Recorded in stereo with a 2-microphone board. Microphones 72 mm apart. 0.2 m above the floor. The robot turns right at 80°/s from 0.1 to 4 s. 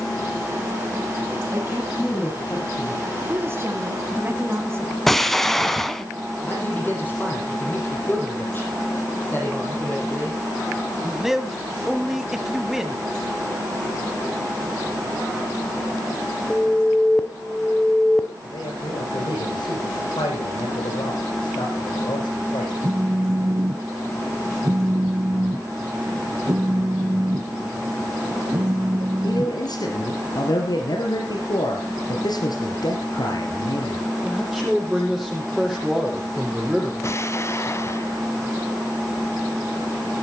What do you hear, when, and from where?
1.5 s a woman speaking: 40° right, 7 m; by 3.0 s 80° left, 7 m
3.3 s a woman speaking: 130° right, 1.3 m; by 6.1 s 70° right, 1.3 m
5.1 s an explosion: 5° left (ahead or behind), 1.0 m
6.4 s a man speaking: 30° left (ahead or behind), 6 m
11.0 s a man speaking: 5° right (ahead or behind), 1.0 m
16.5 s an alarm: 5° left (ahead or behind), 0.9 m
18.4 s a man speaking: 80° left, 8.5 m
22.8 s a phone buzzing: 65° right (ahead or behind), 1.6 m
29.2 s a man speaking: 70° left (ahead or behind), 3 m
34.2 s a man speaking: 5° right (ahead or behind), 7.5 m
37.0 s an explosion: 40° left (ahead or behind), 0.9 m